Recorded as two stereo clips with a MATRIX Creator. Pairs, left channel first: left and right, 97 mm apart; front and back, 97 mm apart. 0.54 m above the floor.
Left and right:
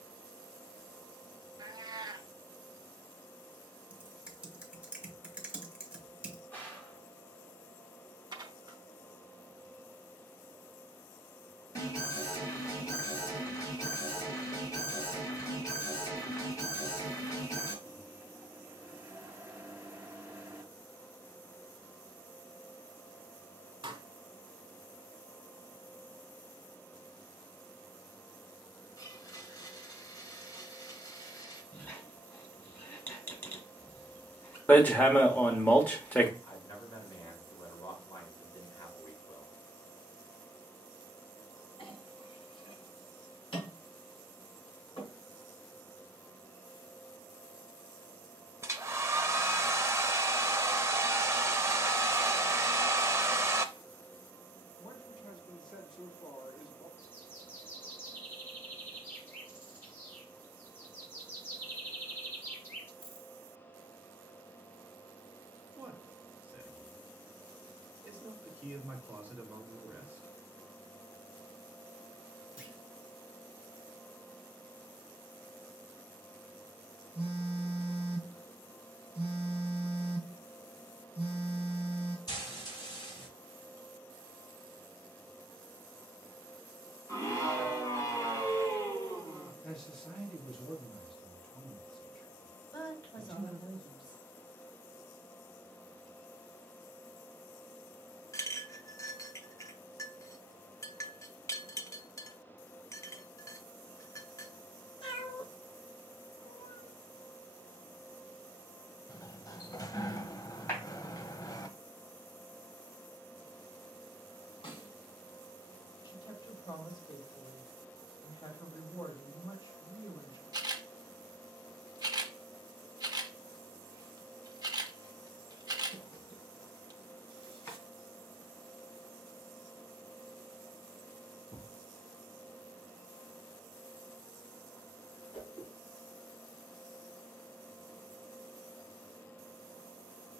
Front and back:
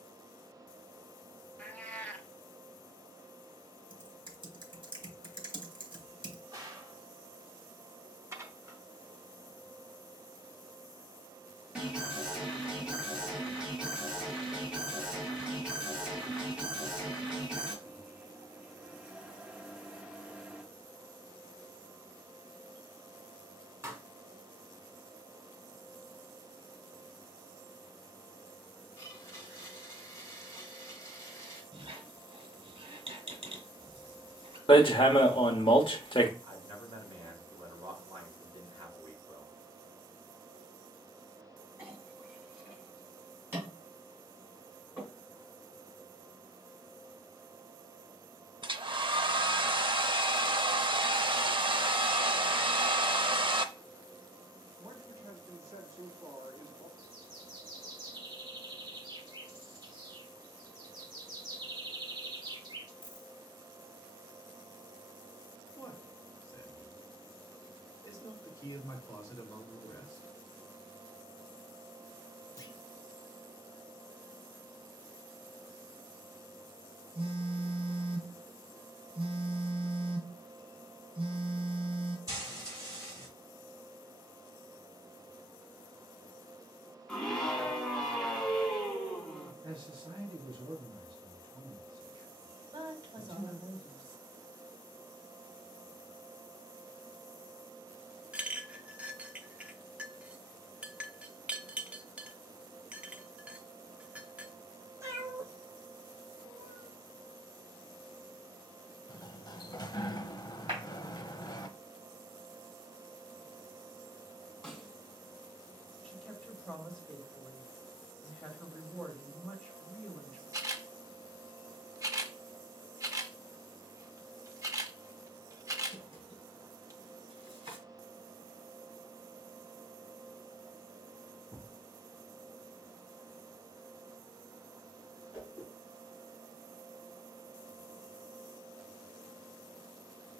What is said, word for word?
Sledgehammer on mulch. Check. I've never met a man who had a rock line that didn't have a weak will. What has been said so far is key of my closet among the rest. As society was organized in the twentieth century, but it was all of those. Promise faithfully and had her reward in much real enjoyment.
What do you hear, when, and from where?
1.6 s a cat meowing: 70° right, 0.7 m
3.9 s typing on a keyboard: 170° right, 1.3 m
6.5 s a gunshot: 150° left, 1.3 m
8.3 s dishes clattering: 125° right, 0.9 m
11.8 s an alarm: 105° left, 2 m
17.9 s a microwave: 130° right, 0.9 m
23.8 s a pop: 120° right, 1.0 m
29.0 s a blender: 55° left, 1.6 m
31.7 s a squeak: 155° left, 1.5 m
34.7 s hammering: 20° left, 1.0 m
36.4 s a man speaking: 135° left, 3.5 m
41.8 s a clink: 115° left, 3 m
48.6 s a hair dryer: 150° right, 0.5 m
54.8 s a man speaking: 125° left, 3 m
57.0 s a bird: 150° left, 1.6 m
63.0 s a dropped coin: 120° right, 1.0 m
65.8 s a man speaking: 30° right, 1.6 m
72.6 s a clunk: 20° right, 1.1 m
77.2 s a phone buzzing: 155° left, 1.8 m
82.3 s frying: 130° left, 3 m
87.1 s a scream: 80° left, 1.3 m
89.6 s a man speaking: 155° left, 2 m
92.7 s a woman speaking: 135° left, 3 m
98.3 s a clink: 110° left, 0.6 m
105.0 s a cat meowing: 120° left, 2.5 m
109.1 s a sliding door: 40° left, 0.5 m
110.7 s a clap: 145° left, 2.5 m
114.6 s a snare drum: 85° left, 2 m
116.0 s a woman speaking: 80° left, 2.0 m
120.5 s a camera shutter: 130° right, 0.7 m
125.9 s a drawer: 145° left, 2.5 m
131.5 s a thud: 110° left, 3.5 m
135.3 s a whoosh: 110° left, 4 m